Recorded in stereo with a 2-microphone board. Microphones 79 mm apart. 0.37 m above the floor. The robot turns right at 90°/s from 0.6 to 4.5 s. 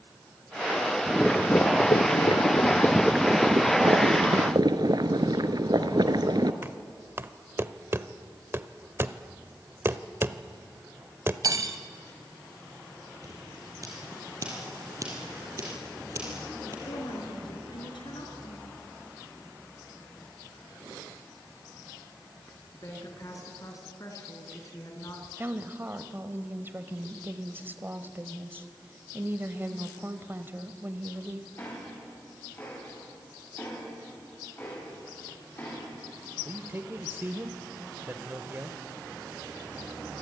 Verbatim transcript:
Down at heart, all Indians reckoned digging's a squaw's business, and neither head nor corn planter when he relieved. Will you take me to see him? said Pinocchio.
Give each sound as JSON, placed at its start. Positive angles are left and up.
{"t": 1.1, "sound": "boiling", "azimuth_deg": -10, "distance_m": 1.2}
{"t": 6.6, "sound": "knocking", "side_deg": -30, "distance_m": 0.8}
{"t": 11.4, "sound": "cutlery clinking", "side_deg": -50, "distance_m": 1.4}
{"t": 13.2, "sound": "scissors", "side_deg": -45, "distance_m": 6.0}
{"t": 16.9, "sound": "a woman speaking", "side_deg": 75, "distance_m": 5.5}
{"t": 22.7, "sound": "a woman speaking", "side_deg": 45, "distance_m": 4.5}
{"t": 25.4, "sound": "a woman speaking", "side_deg": -25, "distance_m": 1.6}
{"t": 31.6, "sound": "ticking", "side_deg": 25, "distance_m": 9.0}
{"t": 36.5, "sound": "a man speaking", "side_deg": -30, "distance_m": 1.3}